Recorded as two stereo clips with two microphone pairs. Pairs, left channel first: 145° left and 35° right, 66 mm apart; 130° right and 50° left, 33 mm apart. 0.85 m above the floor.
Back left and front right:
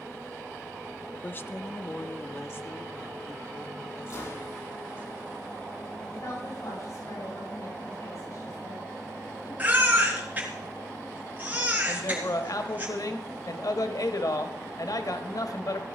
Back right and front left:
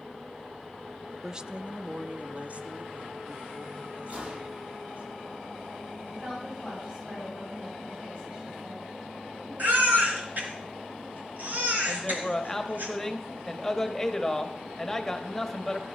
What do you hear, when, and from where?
1.2 s a woman speaking: 115° left, 0.5 m; by 5.1 s 90° left, 4 m
4.1 s a gunshot: 105° left, 7 m
6.1 s a woman speaking: 115° left, 7 m
9.6 s a baby crying: 25° left, 4 m
11.9 s a man speaking: 155° left, 1.2 m